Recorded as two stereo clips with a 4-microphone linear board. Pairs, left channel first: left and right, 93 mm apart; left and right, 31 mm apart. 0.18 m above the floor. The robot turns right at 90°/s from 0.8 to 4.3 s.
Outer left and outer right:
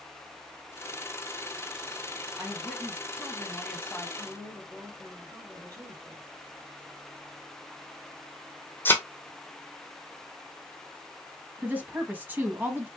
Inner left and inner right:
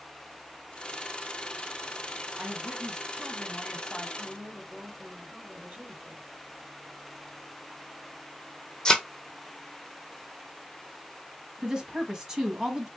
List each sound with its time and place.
2.4 s a woman speaking: 10° right (ahead or behind), 1.1 m; by 4.1 s 20° left (ahead or behind), 1.1 m
4.2 s a woman speaking: 30° right (ahead or behind), 2.5 m; by 6.3 s 35° right (ahead or behind), 2.5 m
8.8 s a thud: 20° left (ahead or behind), 0.7 m
11.6 s a woman speaking: 20° right (ahead or behind), 1.0 m